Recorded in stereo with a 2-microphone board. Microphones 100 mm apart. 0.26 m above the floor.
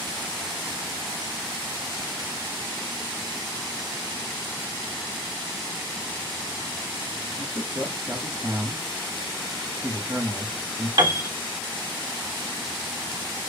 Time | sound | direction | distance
7.4 | a man speaking | 40° right (ahead or behind) | 1.5 m
11.0 | a piano | 55° right (ahead or behind) | 0.8 m